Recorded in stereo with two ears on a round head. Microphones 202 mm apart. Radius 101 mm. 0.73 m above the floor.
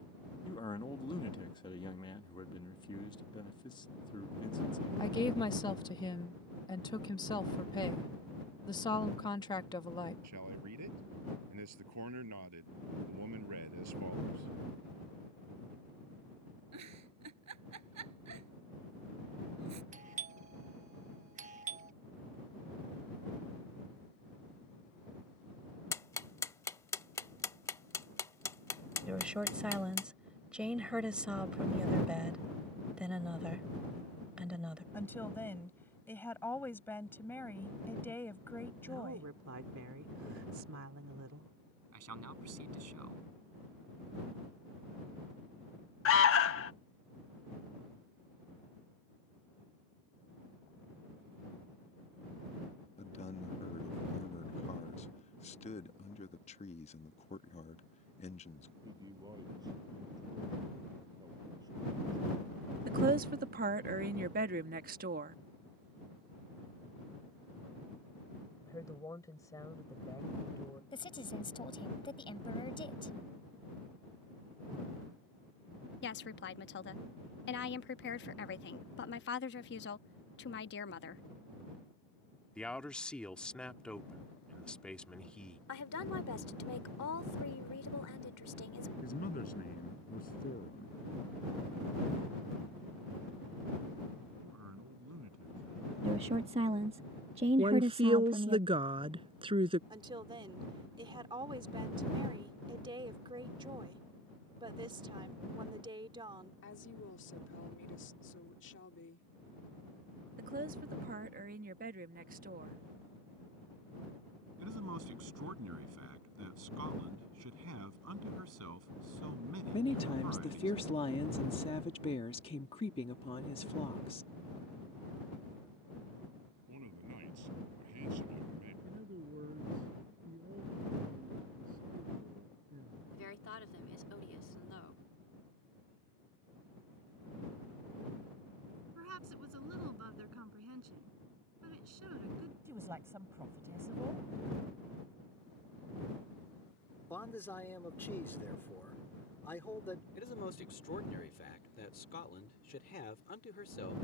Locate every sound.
0.5 s a man speaking: 20° left (ahead or behind)
5.0 s a woman speaking: 20° left (ahead or behind)
10.2 s a man speaking: 85° right
16.7 s a giggle: 85° right
19.9 s a doorbell: 35° right (ahead or behind)
25.9 s ticking: 10° left (ahead or behind)
29.1 s a woman speaking: 5° right (ahead or behind)
34.9 s a woman speaking: 10° left (ahead or behind)
38.9 s a woman speaking: 70° right (ahead or behind)
41.9 s a man speaking: 75° right (ahead or behind)
46.0 s an alarm: 60° left (ahead or behind)
53.0 s a man speaking: 30° left (ahead or behind)
58.8 s a man speaking: 20° right (ahead or behind)
62.9 s a woman speaking: 40° right (ahead or behind)
68.7 s a woman speaking: 15° left (ahead or behind)
70.9 s a woman speaking: 20° left (ahead or behind)
76.0 s a woman speaking: 50° left (ahead or behind)
82.5 s a man speaking: 5° left (ahead or behind)
85.7 s a woman speaking: 75° left (ahead or behind)
89.0 s a man speaking: 40° left (ahead or behind)
94.4 s a man speaking: 75° right (ahead or behind)
96.0 s a woman speaking: 25° right (ahead or behind)
97.6 s a woman speaking: 25° right (ahead or behind)
99.9 s a woman speaking: 20° right (ahead or behind)
106.6 s a woman speaking: 55° left (ahead or behind)
110.4 s a woman speaking: 40° right (ahead or behind)
114.6 s a man speaking: 70° right (ahead or behind)
119.7 s a woman speaking: 25° left (ahead or behind)
126.7 s a man speaking: 75° right (ahead or behind)
128.8 s a man speaking: 35° right (ahead or behind)
133.1 s a woman speaking: 60° left (ahead or behind)
138.9 s a woman speaking: 75° right (ahead or behind)
142.7 s a woman speaking: 10° right (ahead or behind)
147.1 s a man speaking: 10° left (ahead or behind)
150.1 s a man speaking: 40° left (ahead or behind)